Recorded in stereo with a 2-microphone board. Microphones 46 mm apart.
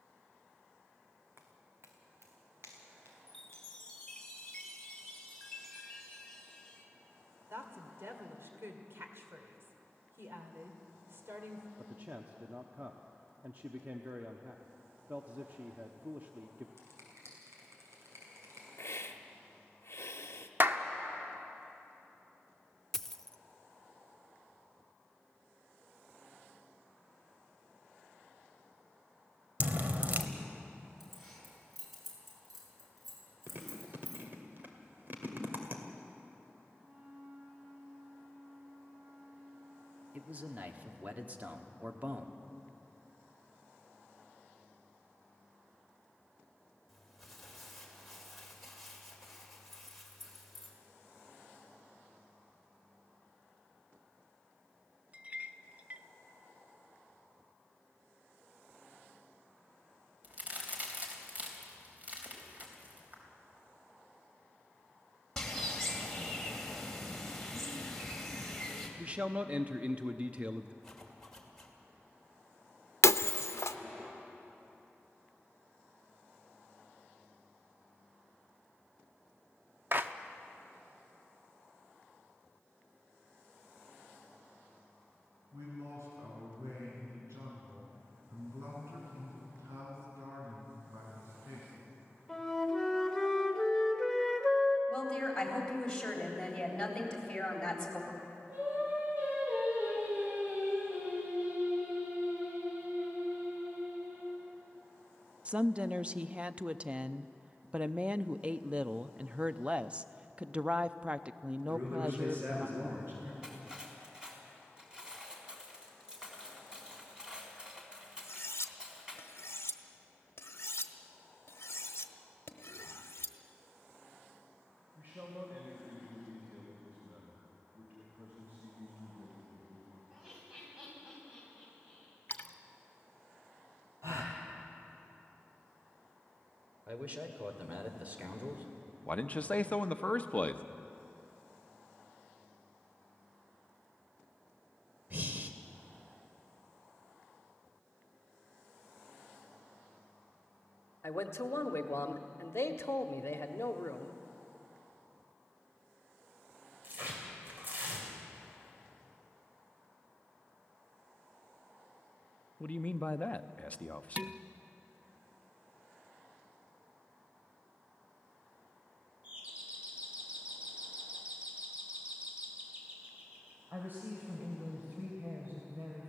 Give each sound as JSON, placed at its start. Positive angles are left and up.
{"t": 1.4, "sound": "footsteps", "side_deg": -60, "distance_m": 2.5}
{"t": 3.3, "sound": "a chime", "side_deg": 10, "distance_m": 3.5}
{"t": 7.5, "sound": "a woman speaking", "side_deg": -55, "distance_m": 2.5}
{"t": 11.8, "sound": "a man speaking", "side_deg": -40, "distance_m": 1.0}
{"t": 16.8, "sound": "a finger snap", "side_deg": -85, "distance_m": 5.5}
{"t": 18.8, "sound": "a hiss", "side_deg": 65, "distance_m": 1.2}
{"t": 20.6, "sound": "a clap", "side_deg": -45, "distance_m": 1.0}
{"t": 22.9, "sound": "a dropped coin", "side_deg": 10, "distance_m": 0.5}
{"t": 29.6, "sound": "dripping", "side_deg": -35, "distance_m": 1.3}
{"t": 31.0, "sound": "keys jangling", "side_deg": 0, "distance_m": 5.5}
{"t": 33.5, "sound": "chewing", "side_deg": -45, "distance_m": 2.0}
{"t": 36.8, "sound": "a flute", "side_deg": -35, "distance_m": 6.5}
{"t": 40.1, "sound": "a man speaking", "side_deg": -35, "distance_m": 1.6}
{"t": 46.9, "sound": "crumpling", "side_deg": 5, "distance_m": 3.0}
{"t": 49.7, "sound": "keys jangling", "side_deg": 0, "distance_m": 4.0}
{"t": 55.1, "sound": "a clink", "side_deg": -30, "distance_m": 0.8}
{"t": 60.2, "sound": "a crack", "side_deg": -35, "distance_m": 3.5}
{"t": 65.4, "sound": "a bird", "side_deg": 10, "distance_m": 3.0}
{"t": 69.0, "sound": "a man speaking", "side_deg": -30, "distance_m": 0.7}
{"t": 70.8, "sound": "a zipper", "side_deg": 10, "distance_m": 2.5}
{"t": 73.0, "sound": "breaking glass", "side_deg": 80, "distance_m": 0.6}
{"t": 79.9, "sound": "a clap", "side_deg": -45, "distance_m": 0.8}
{"t": 85.5, "sound": "a man speaking", "side_deg": -70, "distance_m": 9.0}
{"t": 92.3, "sound": "a flute", "side_deg": -5, "distance_m": 3.0}
{"t": 94.9, "sound": "a woman speaking", "side_deg": 15, "distance_m": 4.0}
{"t": 98.5, "sound": "singing", "side_deg": -40, "distance_m": 10.0}
{"t": 105.5, "sound": "a woman speaking", "side_deg": -25, "distance_m": 0.5}
{"t": 111.7, "sound": "a man speaking", "side_deg": -55, "distance_m": 8.0}
{"t": 113.4, "sound": "cutlery clinking", "side_deg": -15, "distance_m": 3.5}
{"t": 118.2, "sound": "cutlery clinking", "side_deg": 65, "distance_m": 1.1}
{"t": 125.0, "sound": "a man speaking", "side_deg": -40, "distance_m": 3.5}
{"t": 130.1, "sound": "laughter", "side_deg": -15, "distance_m": 4.5}
{"t": 132.3, "sound": "a splash", "side_deg": 40, "distance_m": 1.1}
{"t": 134.0, "sound": "a gasp", "side_deg": -80, "distance_m": 3.0}
{"t": 136.9, "sound": "a man speaking", "side_deg": -35, "distance_m": 2.5}
{"t": 139.1, "sound": "a man speaking", "side_deg": 30, "distance_m": 0.8}
{"t": 145.1, "sound": "breathing", "side_deg": -40, "distance_m": 1.1}
{"t": 151.0, "sound": "a man speaking", "side_deg": 65, "distance_m": 1.2}
{"t": 156.8, "sound": "tearing paper", "side_deg": -40, "distance_m": 4.0}
{"t": 162.6, "sound": "a man speaking", "side_deg": 30, "distance_m": 0.6}
{"t": 164.2, "sound": "dishes clattering", "side_deg": -30, "distance_m": 0.6}
{"t": 169.2, "sound": "a doorbell", "side_deg": -25, "distance_m": 4.0}
{"t": 173.7, "sound": "a woman speaking", "side_deg": -45, "distance_m": 2.5}